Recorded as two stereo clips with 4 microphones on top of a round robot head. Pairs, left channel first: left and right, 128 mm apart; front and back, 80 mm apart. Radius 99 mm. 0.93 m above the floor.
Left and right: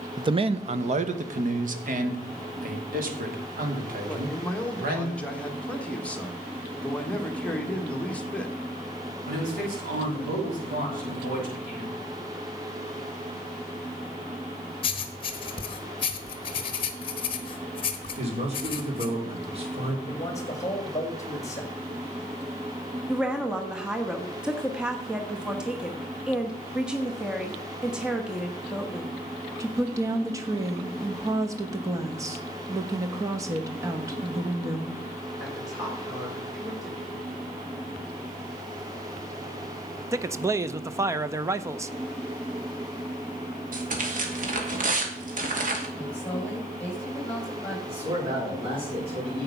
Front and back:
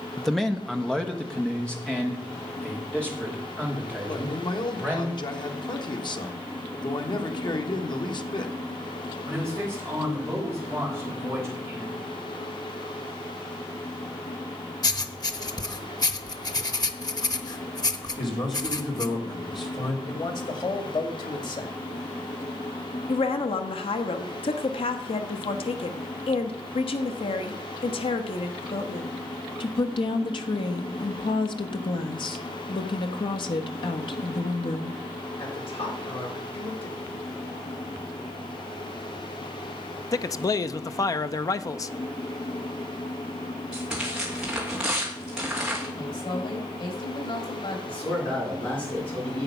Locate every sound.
0.2 s a man speaking: 90° right, 0.7 m; by 5.1 s 80° right, 3.5 m
4.1 s a man speaking: 10° left, 1.4 m
9.2 s a man speaking: 85° right, 7 m
14.8 s writing: 40° left, 1.1 m
18.2 s a man speaking: 40° right, 2.5 m
20.1 s a man speaking: 20° left, 2 m
23.1 s a woman speaking: 5° right, 1.0 m
29.6 s a woman speaking: 20° right, 1.1 m
35.4 s a man speaking: 5° right, 3.5 m
40.1 s a man speaking: 25° right, 0.5 m
43.7 s tearing paper: 100° right, 2.5 m
46.0 s a woman speaking: 10° left, 4.5 m
47.9 s a man speaking: 35° right, 8.5 m